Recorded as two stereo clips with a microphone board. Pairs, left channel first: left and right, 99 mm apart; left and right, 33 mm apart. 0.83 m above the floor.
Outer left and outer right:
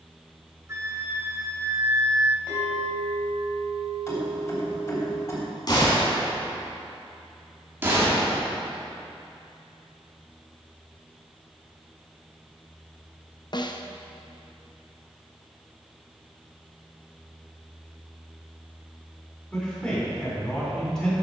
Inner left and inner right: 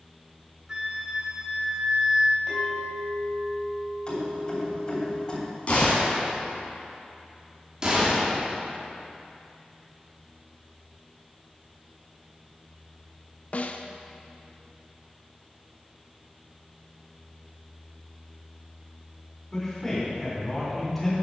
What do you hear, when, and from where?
0.7 s a flute: 30° right (ahead or behind), 1.0 m
2.5 s a clink: 20° right (ahead or behind), 3.5 m
4.1 s keys jangling: 30° left (ahead or behind), 3 m
5.7 s a gunshot: 40° left (ahead or behind), 3 m
7.8 s a gunshot: 25° right (ahead or behind), 2.5 m
13.5 s a snare drum: 45° left (ahead or behind), 0.5 m
19.5 s a man speaking: 10° left (ahead or behind), 3 m